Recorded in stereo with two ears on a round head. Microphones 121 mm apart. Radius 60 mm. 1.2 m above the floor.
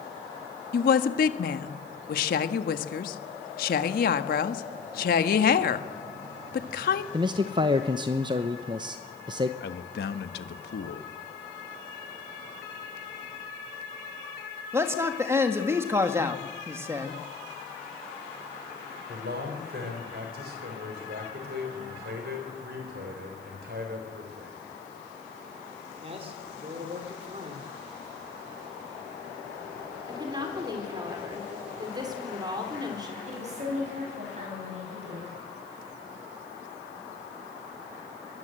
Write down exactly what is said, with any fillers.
He was a big man with shaggy whiskers, shaggy eyebrows, shaggy hair, but kind... The mystic fire consumes our weakness. The sac- I look down into the pool. Let's knock the ends of these cars out, he said. The long, thin apprentice fingers rapidly replated, replated, and tied up quickly. Yes, we're working fine. I could not believe, however, that this was at all the notion. It's so different.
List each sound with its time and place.
0.7 s a woman speaking: 70° left (ahead or behind), 1.6 m
7.1 s a man speaking: 35° right (ahead or behind), 0.9 m
9.6 s a man speaking: 85° left, 1.6 m
14.7 s a man speaking: 20° right (ahead or behind), 1.9 m
19.1 s a man speaking: 85° right, 4.5 m
26.0 s a man speaking: 45° right (ahead or behind), 3.5 m
30.1 s a woman speaking: 30° right (ahead or behind), 4 m
33.3 s a woman speaking: 55° right (ahead or behind), 10 m